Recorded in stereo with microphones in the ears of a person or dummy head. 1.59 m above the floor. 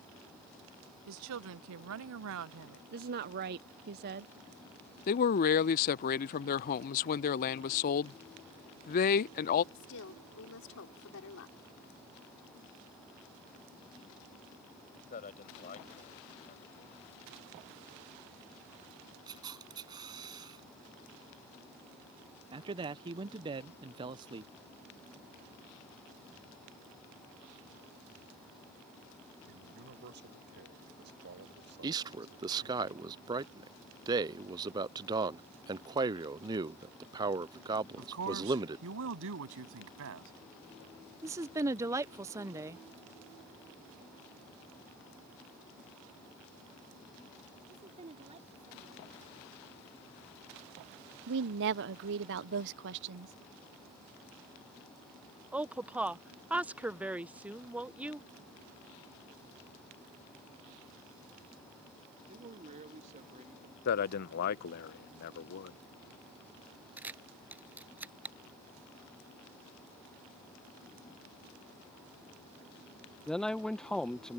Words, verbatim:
His children came running around him. This is not right, he said. They were rarely separated from their homes when their land was sold. They and all... Still, we must hope for better luck. That I didn't like. After that, he went to bed and fell asleep. Eastward, the sky was brightening. Day was about to dawn, and Quairo knew that the power of the goblins of course, was limited. You will do what you think best. This has been a delightful Sunday. We never agreed about those questions. Oh, Papa, ask her very soon, won't you? That I didn't like Larry and never would. Then I went home to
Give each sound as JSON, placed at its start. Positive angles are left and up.
{"t": 1.1, "sound": "a woman speaking", "side_deg": -70}
{"t": 2.9, "sound": "a woman speaking", "side_deg": -50}
{"t": 5.1, "sound": "a man speaking", "side_deg": 45}
{"t": 9.7, "sound": "a woman speaking", "side_deg": 75}
{"t": 15.1, "sound": "a man speaking", "side_deg": 45}
{"t": 19.3, "sound": "a camera shutter", "side_deg": -20}
{"t": 22.5, "sound": "a man speaking", "side_deg": -25}
{"t": 29.5, "sound": "a man speaking", "side_deg": -55}
{"t": 31.8, "sound": "a man speaking", "side_deg": -20}
{"t": 38.0, "sound": "a man speaking", "side_deg": -70}
{"t": 41.2, "sound": "a woman speaking", "side_deg": -10}
{"t": 47.7, "sound": "a woman speaking", "side_deg": -30}
{"t": 51.3, "sound": "a woman speaking", "side_deg": -60}
{"t": 55.5, "sound": "a woman speaking", "side_deg": -5}
{"t": 62.3, "sound": "a man speaking", "side_deg": -35}
{"t": 63.9, "sound": "a man speaking", "side_deg": 55}
{"t": 67.0, "sound": "a camera shutter", "side_deg": -10}
{"t": 73.3, "sound": "a man speaking", "side_deg": 5}